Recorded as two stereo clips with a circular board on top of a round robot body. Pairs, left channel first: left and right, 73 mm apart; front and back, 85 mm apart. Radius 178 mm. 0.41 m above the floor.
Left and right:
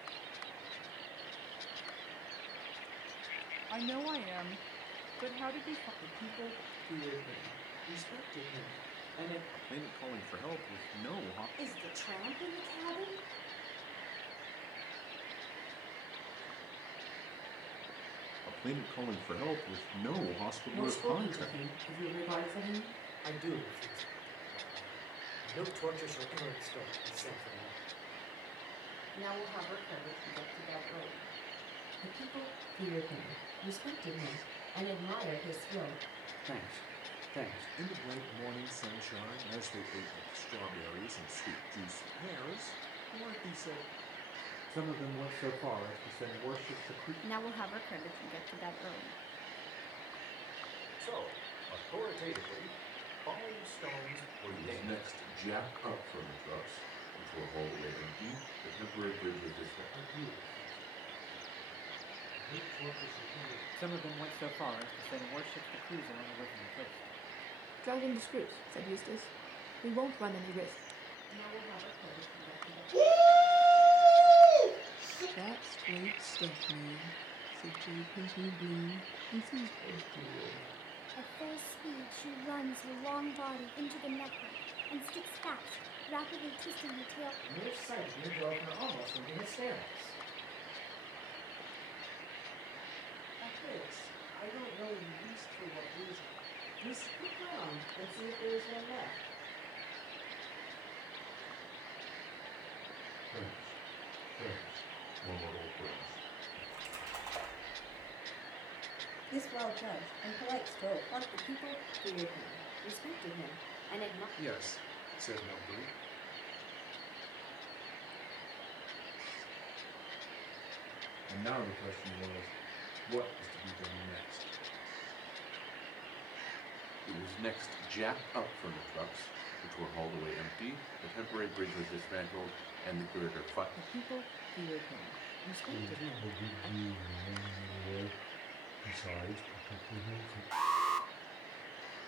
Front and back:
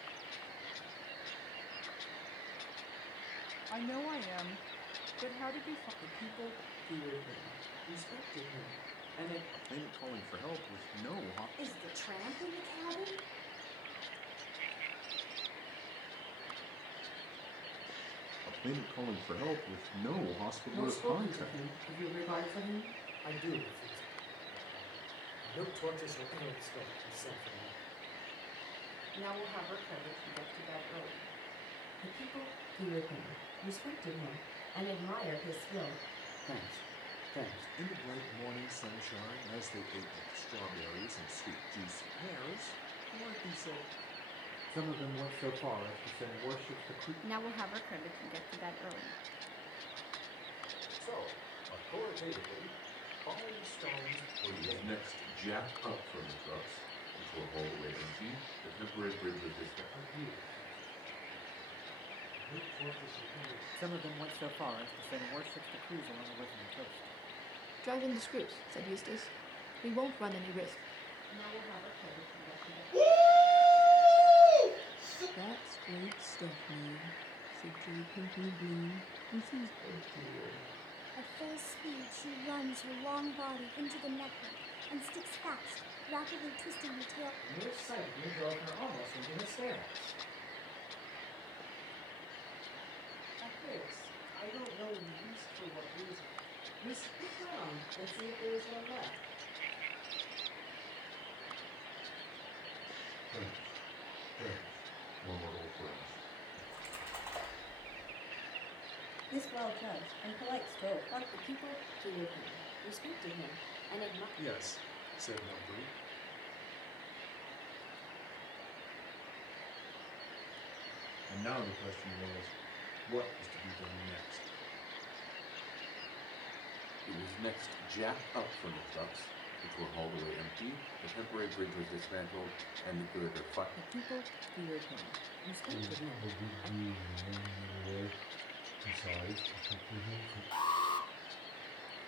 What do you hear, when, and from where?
3.7 s a woman speaking: 40° right, 0.8 m
6.0 s a woman speaking: 60° right, 2 m
9.5 s a man speaking: 35° left, 0.9 m
11.6 s a woman speaking: 130° right, 2.0 m
18.5 s a man speaking: straight behind, 1.0 m
20.7 s a woman speaking: 70° right, 5 m
23.2 s a man speaking: 10° right, 2 m
29.1 s a woman speaking: 115° right, 3 m
32.0 s a woman speaking: 60° right, 3.5 m
36.5 s a man speaking: 15° left, 1.4 m
37.8 s a man speaking: 50° right, 1.0 m
44.7 s a man speaking: 120° right, 1.5 m
47.2 s a woman speaking: 125° left, 0.9 m
51.0 s a man speaking: 25° right, 2 m
54.5 s a man speaking: 75° right, 5 m
59.9 s a man speaking: 70° right, 3 m
63.8 s a man speaking: 150° left, 1.0 m
67.8 s a woman speaking: 90° right, 0.8 m
71.3 s a woman speaking: 75° right, 2.5 m
72.9 s a shout: 105° right, 3 m
75.4 s a woman speaking: 5° left, 0.8 m
79.8 s a man speaking: 90° right, 2.5 m
81.2 s a woman speaking: 150° left, 1.0 m
87.4 s a man speaking: 75° right, 2.5 m
93.4 s a woman speaking: 65° right, 3.5 m
97.2 s a woman speaking: 110° right, 3 m
103.3 s a man speaking: 75° right, 4 m
106.6 s a splash: 120° right, 3 m
109.3 s a woman speaking: 50° left, 1.5 m
111.3 s a woman speaking: 30° left, 1.3 m
114.4 s a man speaking: 20° left, 1.2 m
121.3 s a man speaking: 85° right, 3.5 m
127.1 s a man speaking: 15° left, 1.5 m
133.8 s a woman speaking: 140° left, 0.9 m
135.7 s a man speaking: 170° left, 2 m
140.5 s an alarm: 10° left, 1.0 m